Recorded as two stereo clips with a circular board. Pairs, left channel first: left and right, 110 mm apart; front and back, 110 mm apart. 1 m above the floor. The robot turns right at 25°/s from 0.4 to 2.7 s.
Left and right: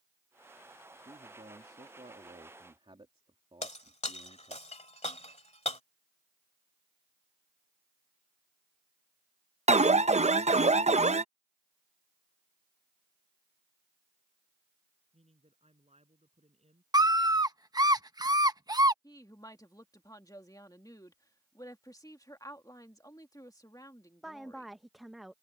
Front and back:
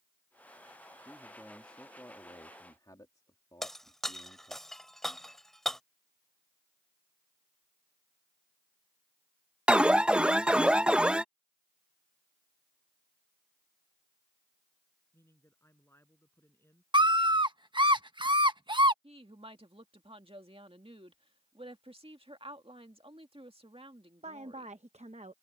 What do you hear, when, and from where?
1.1 s a man speaking: 95° right; by 4.6 s 55° right
3.6 s breaking glass: 85° left
9.7 s an alarm: 100° right
15.1 s a man speaking: 70° right
16.9 s a scream: 140° right
19.0 s a woman speaking: 145° left
24.2 s a woman speaking: straight behind